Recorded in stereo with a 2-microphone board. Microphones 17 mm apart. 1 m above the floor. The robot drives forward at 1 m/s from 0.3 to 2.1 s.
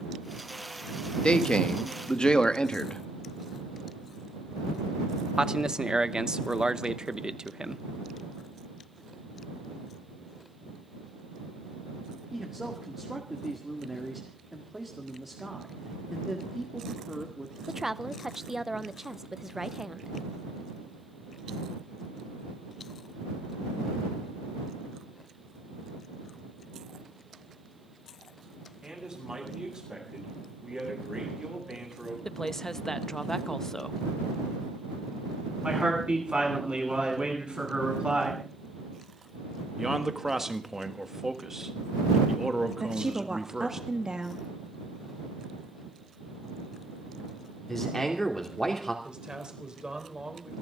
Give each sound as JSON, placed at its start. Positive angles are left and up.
{"t": 1.2, "sound": "a man speaking", "side_deg": 75, "distance_m": 1.1}
{"t": 5.4, "sound": "a man speaking", "side_deg": -50, "distance_m": 0.8}
{"t": 12.3, "sound": "a man speaking", "side_deg": -20, "distance_m": 1.8}
{"t": 17.7, "sound": "a woman speaking", "side_deg": -25, "distance_m": 0.6}
{"t": 28.8, "sound": "a man speaking", "side_deg": -55, "distance_m": 8.5}
{"t": 32.2, "sound": "a woman speaking", "side_deg": 20, "distance_m": 0.7}
{"t": 35.6, "sound": "a man speaking", "side_deg": -70, "distance_m": 9.5}
{"t": 39.8, "sound": "a man speaking", "side_deg": -30, "distance_m": 1.5}
{"t": 42.8, "sound": "a woman speaking", "side_deg": -65, "distance_m": 1.2}
{"t": 47.7, "sound": "a man speaking", "side_deg": 15, "distance_m": 2.5}
{"t": 49.0, "sound": "a man speaking", "side_deg": -60, "distance_m": 3.5}